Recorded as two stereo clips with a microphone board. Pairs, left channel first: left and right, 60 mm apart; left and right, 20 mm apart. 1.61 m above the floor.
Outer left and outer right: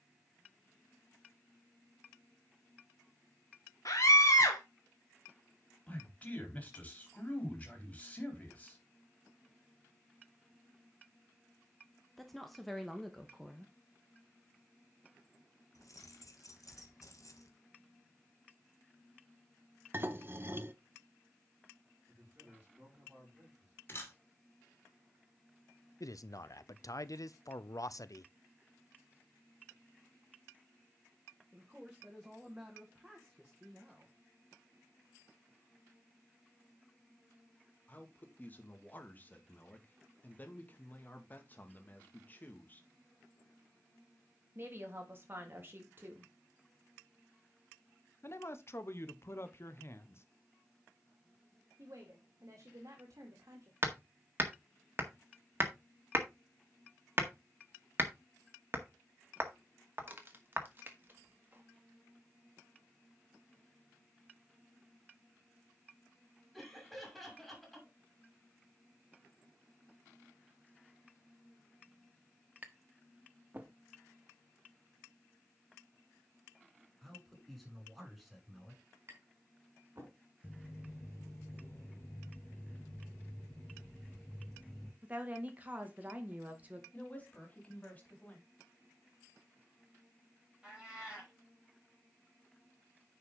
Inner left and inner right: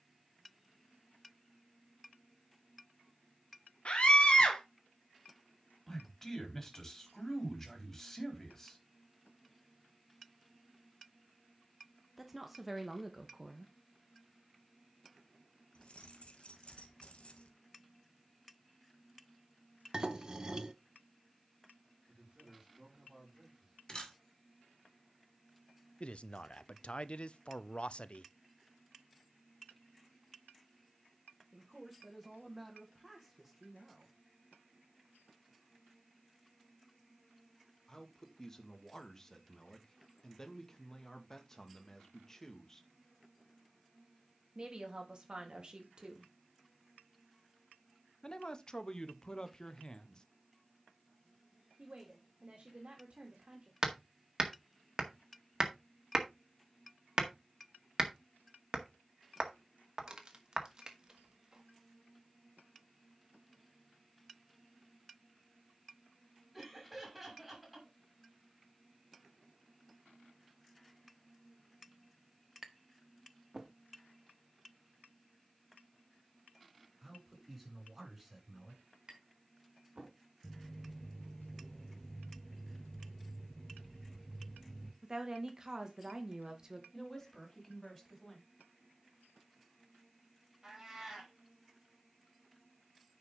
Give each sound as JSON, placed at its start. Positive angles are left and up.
{"t": 3.9, "sound": "a scream", "side_deg": 85, "distance_m": 1.6}
{"t": 5.9, "sound": "a man speaking", "side_deg": 25, "distance_m": 4.0}
{"t": 12.2, "sound": "a woman speaking", "side_deg": 0, "distance_m": 1.3}
{"t": 15.8, "sound": "keys jangling", "side_deg": 70, "distance_m": 1.3}
{"t": 19.9, "sound": "dishes clattering", "side_deg": -40, "distance_m": 0.8}
{"t": 22.1, "sound": "a man speaking", "side_deg": -25, "distance_m": 5.5}
{"t": 23.9, "sound": "a camera shutter", "side_deg": 40, "distance_m": 2.5}
{"t": 26.0, "sound": "a man speaking", "side_deg": 75, "distance_m": 0.6}
{"t": 31.5, "sound": "a man speaking", "side_deg": -10, "distance_m": 1.7}
{"t": 37.9, "sound": "a man speaking", "side_deg": 30, "distance_m": 2.0}
{"t": 44.5, "sound": "a woman speaking", "side_deg": -40, "distance_m": 3.0}
{"t": 48.2, "sound": "a man speaking", "side_deg": 45, "distance_m": 1.2}
{"t": 51.8, "sound": "a woman speaking", "side_deg": -65, "distance_m": 3.0}
{"t": 53.8, "sound": "hammering", "side_deg": -40, "distance_m": 1.7}
{"t": 60.0, "sound": "a crack", "side_deg": -35, "distance_m": 1.7}
{"t": 66.5, "sound": "laughter", "side_deg": 0, "distance_m": 6.0}
{"t": 72.6, "sound": "tapping", "side_deg": -30, "distance_m": 1.2}
{"t": 77.0, "sound": "a man speaking", "side_deg": 0, "distance_m": 6.5}
{"t": 79.1, "sound": "tapping", "side_deg": -45, "distance_m": 4.5}
{"t": 80.4, "sound": "footsteps", "side_deg": 55, "distance_m": 3.0}
{"t": 85.0, "sound": "a woman speaking", "side_deg": -30, "distance_m": 2.0}
{"t": 86.9, "sound": "a woman speaking", "side_deg": 25, "distance_m": 4.0}
{"t": 90.6, "sound": "a cat meowing", "side_deg": -15, "distance_m": 5.0}